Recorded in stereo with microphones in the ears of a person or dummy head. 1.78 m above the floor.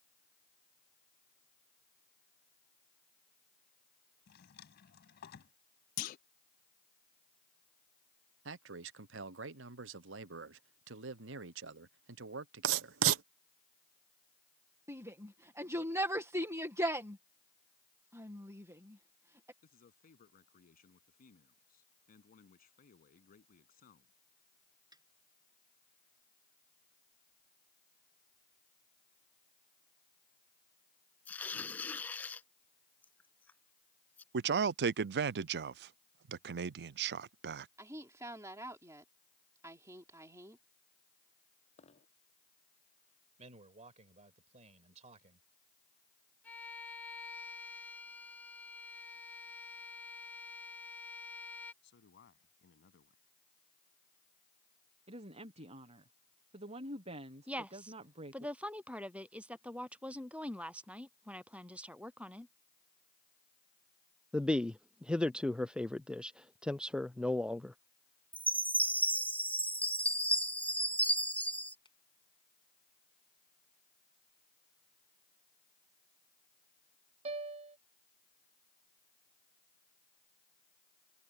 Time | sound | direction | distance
4.3 | a drawer | 65° left (ahead or behind) | ?
6.0 | a clunk | 50° left (ahead or behind) | ?
8.4 | a man speaking | 85° right | ?
12.6 | writing | 75° right (ahead or behind) | ?
14.9 | a shout | 10° right (ahead or behind) | ?
19.6 | a man speaking | 50° left (ahead or behind) | ?
24.9 | a snare drum | 20° right (ahead or behind) | ?
31.2 | tearing paper | 5° left (ahead or behind) | ?
34.3 | a man speaking | 70° right (ahead or behind) | ?
37.8 | a woman speaking | 20° right (ahead or behind) | ?
41.8 | a dropped coin | 40° left (ahead or behind) | ?
43.4 | a man speaking | 45° right (ahead or behind) | ?
46.4 | a violin | 15° left (ahead or behind) | ?
51.8 | a man speaking | 70° left (ahead or behind) | ?
55.1 | a woman speaking | 35° right (ahead or behind) | ?
57.5 | a woman speaking | 10° right (ahead or behind) | ?
64.3 | a man speaking | 5° right (ahead or behind) | ?
68.3 | a chime | 15° left (ahead or behind) | ?
71.8 | a finger snap | 30° left (ahead or behind) | ?
77.2 | a piano | 40° right (ahead or behind) | ?